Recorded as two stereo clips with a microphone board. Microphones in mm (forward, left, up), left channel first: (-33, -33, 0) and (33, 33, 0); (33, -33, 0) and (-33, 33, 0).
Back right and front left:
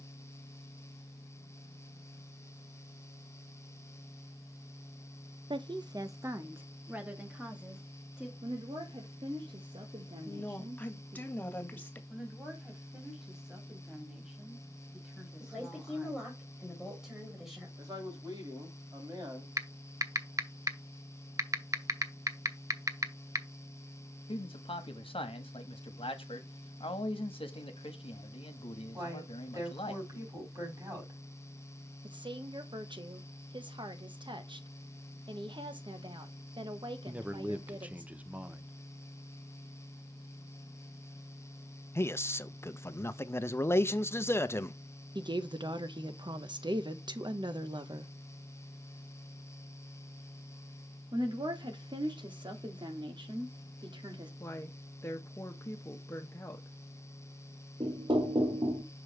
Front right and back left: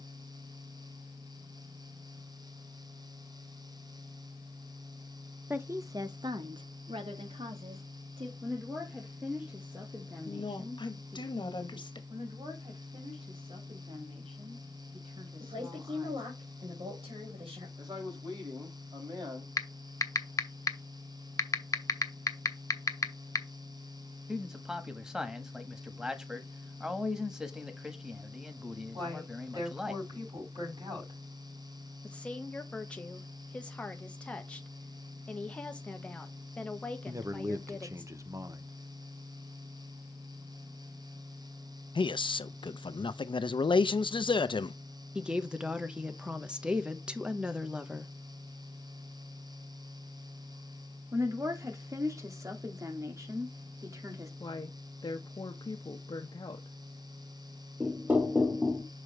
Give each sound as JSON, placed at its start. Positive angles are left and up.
{"t": 5.5, "sound": "a woman speaking", "azimuth_deg": 65, "distance_m": 0.7}
{"t": 8.4, "sound": "a woman speaking", "azimuth_deg": 60, "distance_m": 1.6}
{"t": 10.2, "sound": "a woman speaking", "azimuth_deg": -65, "distance_m": 1.7}
{"t": 12.1, "sound": "a woman speaking", "azimuth_deg": 125, "distance_m": 3.5}
{"t": 15.4, "sound": "a woman speaking", "azimuth_deg": 130, "distance_m": 3.0}
{"t": 17.8, "sound": "a man speaking", "azimuth_deg": 95, "distance_m": 4.5}
{"t": 19.6, "sound": "typing on a keyboard", "azimuth_deg": 0, "distance_m": 0.7}
{"t": 24.3, "sound": "a man speaking", "azimuth_deg": -140, "distance_m": 1.3}
{"t": 28.9, "sound": "a woman speaking", "azimuth_deg": 100, "distance_m": 5.0}
{"t": 32.0, "sound": "a woman speaking", "azimuth_deg": 30, "distance_m": 1.2}
{"t": 37.0, "sound": "a man speaking", "azimuth_deg": 110, "distance_m": 0.7}
{"t": 42.0, "sound": "a man speaking", "azimuth_deg": -70, "distance_m": 0.5}
{"t": 45.1, "sound": "a woman speaking", "azimuth_deg": 60, "distance_m": 0.8}
{"t": 51.1, "sound": "a woman speaking", "azimuth_deg": 80, "distance_m": 1.9}
{"t": 54.4, "sound": "a woman speaking", "azimuth_deg": -75, "distance_m": 0.9}
{"t": 57.8, "sound": "knocking", "azimuth_deg": 65, "distance_m": 1.4}